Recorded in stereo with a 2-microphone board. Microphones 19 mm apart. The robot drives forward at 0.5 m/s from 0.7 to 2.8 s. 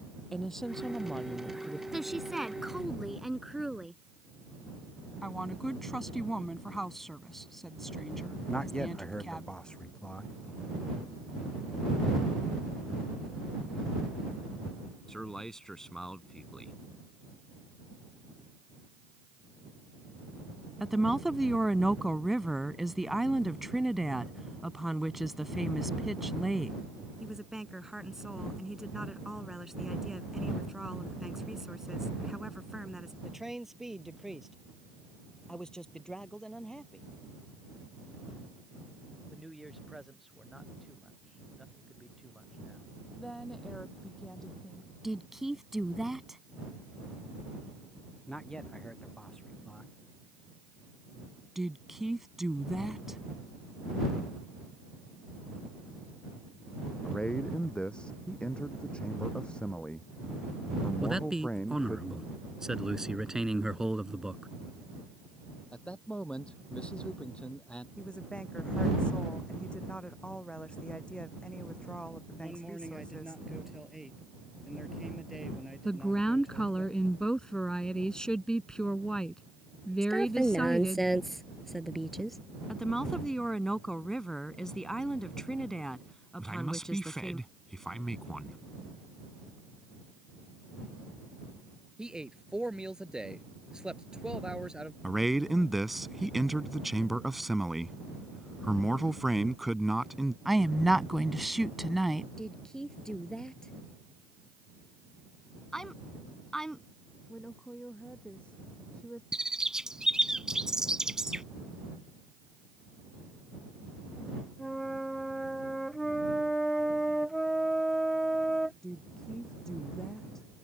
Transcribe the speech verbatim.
Innocence on a monument. So she said, coldly and cruelly. I want a good, trusty woman for house service, said the stranger. Not yet, I heard the boss reply. Sir Leicester smiled feebly. At the mouth of the Orinoco River is the island of Trinidad, upon which is the famous Pitch Lake. He was a banker, heart and soul, and he did not at all relish the idea of any withdrawal of the bank's resources, however firm that is. The train's speed decreased. I was just bedraggled and unhappy. The New Year's presents were not too much. Nothing could be too much now. Then Eric began to think. Did Keith do that? Not yet, I heard the boss reply. Did Keith do that? Arrayed in this, he entered the chamber of simile. Will that be honorable? Said Lucy, retaining her hold of the book. At that moment, Missus Whippington and... He was a banker, heart and soul, and he did not at all relish the idea of any withdrawal of the bank's resources. One morning I did not go till eight, and there came a day when I did The not ground color in both varieties should be pure white. Very Stuff decided. Nonsense, said the Beaches. At the mouth of the Orinoco River is the island of Trinidad, upon I must which is be the fed if I make one. He ate four meals a day, slept twelve hours out of... Arrayed in this, he entered the chamber of simile. Her mortal frame could not in... I am not going to shoot tonight. Did Keith do that? I'm... I'm... Orinoco Hedges. She was... Did Keith do that?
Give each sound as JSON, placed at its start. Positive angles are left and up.
{"t": 0.3, "sound": "a woman speaking", "side_deg": 25}
{"t": 1.9, "sound": "a woman speaking", "side_deg": -10}
{"t": 5.2, "sound": "a woman speaking", "side_deg": 15}
{"t": 8.5, "sound": "a man speaking", "side_deg": 50}
{"t": 15.1, "sound": "a man speaking", "side_deg": 35}
{"t": 20.8, "sound": "a woman speaking", "side_deg": -10}
{"t": 27.2, "sound": "a woman speaking", "side_deg": -20}
{"t": 33.2, "sound": "a man speaking", "side_deg": -15}
{"t": 35.5, "sound": "a man speaking", "side_deg": 45}
{"t": 39.3, "sound": "a man speaking", "side_deg": 0}
{"t": 43.2, "sound": "a woman speaking", "side_deg": 30}
{"t": 45.0, "sound": "a woman speaking", "side_deg": -15}
{"t": 48.3, "sound": "a man speaking", "side_deg": 45}
{"t": 51.5, "sound": "a woman speaking", "side_deg": -15}
{"t": 57.0, "sound": "a man speaking", "side_deg": 75}
{"t": 61.0, "sound": "a man speaking", "side_deg": -25}
{"t": 65.7, "sound": "a man speaking", "side_deg": 75}
{"t": 68.0, "sound": "a woman speaking", "side_deg": 80}
{"t": 72.4, "sound": "a man speaking", "side_deg": -15}
{"t": 75.8, "sound": "a woman speaking", "side_deg": 40}
{"t": 80.0, "sound": "a woman speaking", "side_deg": 10}
{"t": 82.7, "sound": "a woman speaking", "side_deg": 35}
{"t": 86.4, "sound": "a man speaking", "side_deg": 30}
{"t": 92.0, "sound": "a man speaking", "side_deg": -40}
{"t": 95.0, "sound": "a man speaking", "side_deg": -5}
{"t": 100.5, "sound": "a woman speaking", "side_deg": -5}
{"t": 102.4, "sound": "a woman speaking", "side_deg": 40}
{"t": 105.7, "sound": "a woman speaking", "side_deg": 30}
{"t": 107.3, "sound": "a woman speaking", "side_deg": 80}
{"t": 109.3, "sound": "a bird", "side_deg": -35}
{"t": 114.6, "sound": "a flute", "side_deg": 15}
{"t": 118.8, "sound": "a woman speaking", "side_deg": 35}